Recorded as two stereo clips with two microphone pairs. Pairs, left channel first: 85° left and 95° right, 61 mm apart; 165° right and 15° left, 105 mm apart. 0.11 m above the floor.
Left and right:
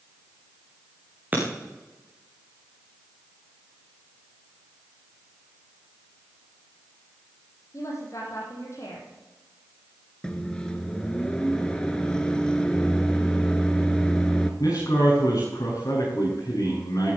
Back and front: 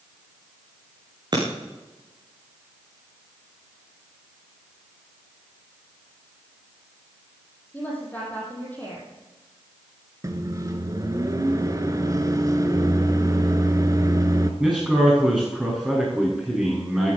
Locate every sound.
1.3 s breaking glass: 30° right, 4.5 m
7.7 s a woman speaking: 120° left, 4.5 m
10.2 s a microwave: 25° left, 1.2 m
14.6 s a man speaking: 95° left, 8 m